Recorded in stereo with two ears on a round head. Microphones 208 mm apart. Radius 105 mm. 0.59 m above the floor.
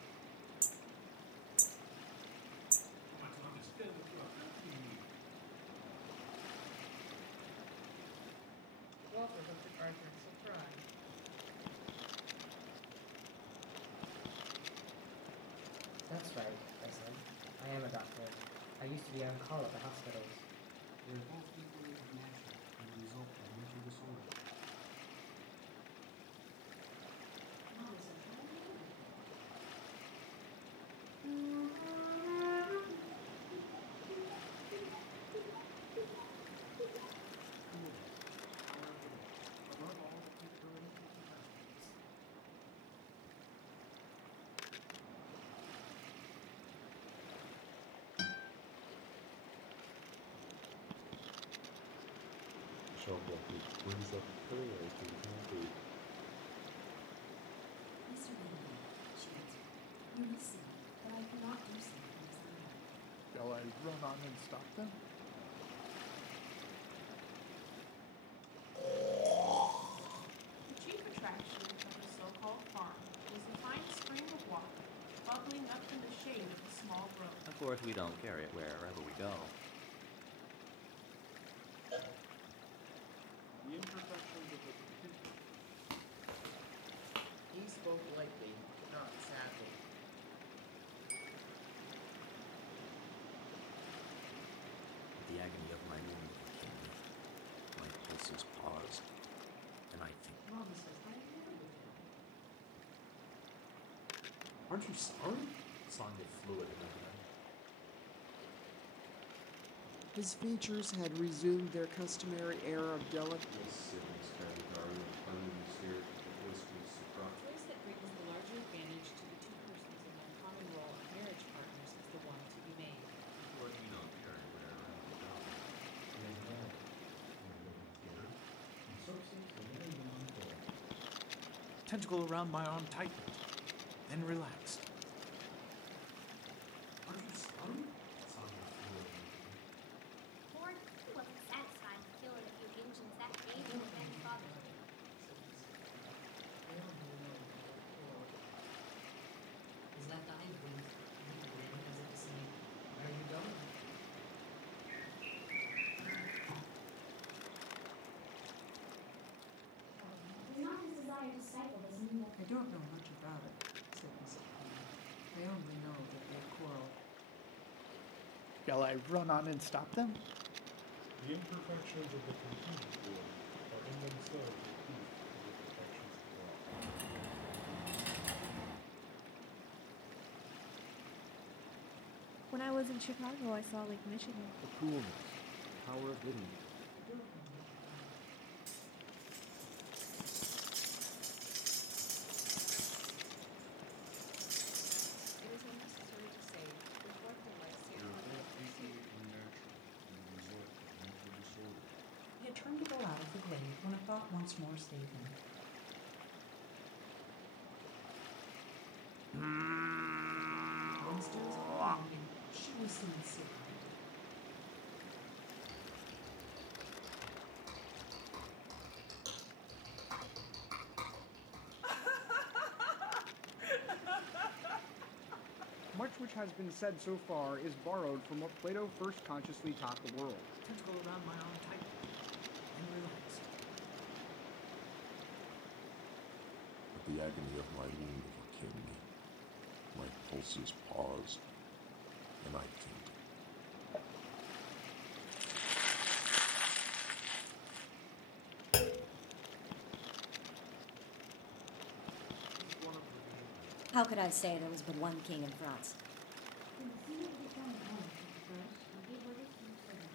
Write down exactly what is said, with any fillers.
Walter looked at Arthur in surprise. That's right, I said. I am a doctor. I used to be on call at the hospitals. They are both equally unnatural and the result of mental disorder. Mom is a Jean-Baptiste brings up prayers to the country. Mister Lindley, she answered, you listen, but I cannot do something as I am. Shall I run on and stop them? The chief attraction of the so-called farm was a fine spring of water bubbling up in the shade of a small grove. Of course, we don't carry it wherever we go. The imperfections of the petition. He spoke lightly, not sadly. The agony of my wound became me. My pulses paused, and I think... Mama says, I agree with you. Aren't you sorry? Sounded fluid in her head. His features had resumed their customary air of delicacy. Siblings carried the guard and utterly stared at the whiskey surprise. The choice that brings the larger advantage to the two persons in their common role of marriage partners is the one to be made. What you don't carry wherever you go. Yes, well. Here. And sources the very long door. Tentacle around my arm tightened, then relaxed. Are you sorry? He wasn't satisfied with killing a few engines that day to avenge Father's Day. Is that the high wind? Is it the same? Where are you going? It was not his desire to stifle this new... I don't know much about it, said Missus Connor. I only know that they quarreled. Shall I run on and stop them? The imperfections of the computer board are in themselves a proof of the perfections of law. When I was in Chicago, I saw Lake Michigan. The coolness, the power of living. It is unnecessary to say with what delight San Juan appreciated and nurtured in the resort of mental disorder. He had turned to go out of the glade when a thought once more stayed him. Downstairs behind him, she was seen sitting. Much which has been said so far is borrowed from what Plato first consciously taught the world. Tentacle around my arm tight and relaxed. But the agony of my wound overcame me. My pulses paused, and I fainted. How could I say there was but one king in France?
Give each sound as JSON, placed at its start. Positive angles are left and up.
{"t": 0.6, "sound": "hammering", "side_deg": -20, "distance_m": 0.5}
{"t": 3.1, "sound": "a man speaking", "side_deg": -40, "distance_m": 6.0}
{"t": 9.1, "sound": "a woman speaking", "side_deg": -45, "distance_m": 3.0}
{"t": 16.1, "sound": "a man speaking", "side_deg": -20, "distance_m": 3.0}
{"t": 21.1, "sound": "a man speaking", "side_deg": -25, "distance_m": 5.0}
{"t": 27.7, "sound": "a woman speaking", "side_deg": -15, "distance_m": 6.5}
{"t": 31.2, "sound": "a flute", "side_deg": -40, "distance_m": 5.5}
{"t": 32.9, "sound": "laughter", "side_deg": -35, "distance_m": 8.0}
{"t": 37.5, "sound": "a man speaking", "side_deg": 70, "distance_m": 4.0}
{"t": 41.8, "sound": "a whoosh", "side_deg": 35, "distance_m": 10.0}
{"t": 48.2, "sound": "a guitar", "side_deg": 55, "distance_m": 4.0}
{"t": 53.0, "sound": "a man speaking", "side_deg": -30, "distance_m": 1.5}
{"t": 58.1, "sound": "a woman speaking", "side_deg": 65, "distance_m": 5.0}
{"t": 63.3, "sound": "a man speaking", "side_deg": 20, "distance_m": 0.9}
{"t": 68.8, "sound": "snoring", "side_deg": 25, "distance_m": 7.0}
{"t": 70.7, "sound": "a woman speaking", "side_deg": 70, "distance_m": 4.0}
{"t": 77.5, "sound": "a man speaking", "side_deg": 5, "distance_m": 0.8}
{"t": 81.9, "sound": "a cowbell", "side_deg": -25, "distance_m": 5.0}
{"t": 83.6, "sound": "a man speaking", "side_deg": 5, "distance_m": 4.5}
{"t": 85.2, "sound": "footsteps", "side_deg": -75, "distance_m": 3.5}
{"t": 87.5, "sound": "a woman speaking", "side_deg": -55, "distance_m": 2.5}
{"t": 91.1, "sound": "a bell", "side_deg": -5, "distance_m": 1.7}
{"t": 95.2, "sound": "a man speaking", "side_deg": 55, "distance_m": 1.4}
{"t": 100.5, "sound": "a woman speaking", "side_deg": 40, "distance_m": 6.0}
{"t": 104.7, "sound": "a man speaking", "side_deg": 20, "distance_m": 2.5}
{"t": 110.2, "sound": "a woman speaking", "side_deg": 0, "distance_m": 0.6}
{"t": 113.5, "sound": "a man speaking", "side_deg": -20, "distance_m": 6.5}
{"t": 117.4, "sound": "a woman speaking", "side_deg": -25, "distance_m": 2.5}
{"t": 123.4, "sound": "a man speaking", "side_deg": 55, "distance_m": 6.5}
{"t": 126.2, "sound": "a man speaking", "side_deg": 5, "distance_m": 8.0}
{"t": 128.9, "sound": "a man speaking", "side_deg": -10, "distance_m": 9.0}
{"t": 131.9, "sound": "a man speaking", "side_deg": 0, "distance_m": 1.0}
{"t": 137.1, "sound": "a man speaking", "side_deg": 10, "distance_m": 6.5}
{"t": 140.5, "sound": "a woman speaking", "side_deg": 60, "distance_m": 4.0}
{"t": 143.6, "sound": "a woman speaking", "side_deg": 20, "distance_m": 9.5}
{"t": 150.0, "sound": "a man speaking", "side_deg": 25, "distance_m": 6.5}
{"t": 154.9, "sound": "a bird", "side_deg": -30, "distance_m": 6.5}
{"t": 160.0, "sound": "a woman speaking", "side_deg": -15, "distance_m": 9.0}
{"t": 162.4, "sound": "a woman speaking", "side_deg": 80, "distance_m": 5.0}
{"t": 168.7, "sound": "a man speaking", "side_deg": 30, "distance_m": 0.8}
{"t": 171.2, "sound": "a man speaking", "side_deg": -40, "distance_m": 2.5}
{"t": 176.7, "sound": "a dropped coin", "side_deg": -10, "distance_m": 1.1}
{"t": 182.5, "sound": "a woman speaking", "side_deg": 5, "distance_m": 0.9}
{"t": 184.6, "sound": "a man speaking", "side_deg": -25, "distance_m": 0.6}
{"t": 186.9, "sound": "a woman speaking", "side_deg": 30, "distance_m": 8.0}
{"t": 188.7, "sound": "cutlery clinking", "side_deg": -60, "distance_m": 5.5}
{"t": 195.4, "sound": "a woman speaking", "side_deg": 40, "distance_m": 3.0}
{"t": 197.9, "sound": "a man speaking", "side_deg": -50, "distance_m": 3.0}
{"t": 202.4, "sound": "a woman speaking", "side_deg": 35, "distance_m": 2.5}
{"t": 209.3, "sound": "singing", "side_deg": -10, "distance_m": 0.9}
{"t": 211.0, "sound": "a woman speaking", "side_deg": 70, "distance_m": 5.0}
{"t": 215.6, "sound": "typing on a keyboard", "side_deg": -15, "distance_m": 7.0}
{"t": 221.8, "sound": "laughter", "side_deg": 15, "distance_m": 4.0}
{"t": 225.9, "sound": "a man speaking", "side_deg": 5, "distance_m": 0.6}
{"t": 230.6, "sound": "a man speaking", "side_deg": 65, "distance_m": 2.5}
{"t": 236.9, "sound": "a man speaking", "side_deg": -20, "distance_m": 0.8}
{"t": 243.9, "sound": "crumpling", "side_deg": 5, "distance_m": 0.9}
{"t": 248.7, "sound": "a clunk", "side_deg": 50, "distance_m": 1.2}
{"t": 252.6, "sound": "a man speaking", "side_deg": -55, "distance_m": 2.0}
{"t": 253.9, "sound": "a woman speaking", "side_deg": 25, "distance_m": 1.3}
{"t": 256.8, "sound": "a woman speaking", "side_deg": -5, "distance_m": 6.0}